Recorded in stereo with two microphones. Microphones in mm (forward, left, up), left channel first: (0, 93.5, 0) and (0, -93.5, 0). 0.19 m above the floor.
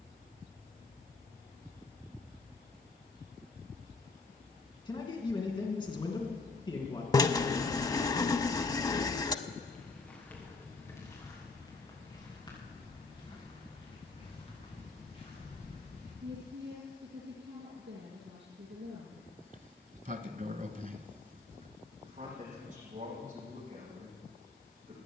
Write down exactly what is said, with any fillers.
Can I get you anything, Missus Wyndham? He inquired. Pocket door opening. Front entrance, walk-ins and lookout room. The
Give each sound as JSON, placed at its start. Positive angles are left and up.
{"t": 4.8, "sound": "a man speaking", "side_deg": 25, "distance_m": 2.5}
{"t": 7.1, "sound": "a drill", "side_deg": 20, "distance_m": 0.6}
{"t": 9.4, "sound": "footsteps", "side_deg": 0, "distance_m": 4.5}
{"t": 16.2, "sound": "a woman speaking", "side_deg": -75, "distance_m": 5.0}
{"t": 19.4, "sound": "a sliding door", "side_deg": -45, "distance_m": 0.7}
{"t": 22.0, "sound": "a man speaking", "side_deg": -40, "distance_m": 7.5}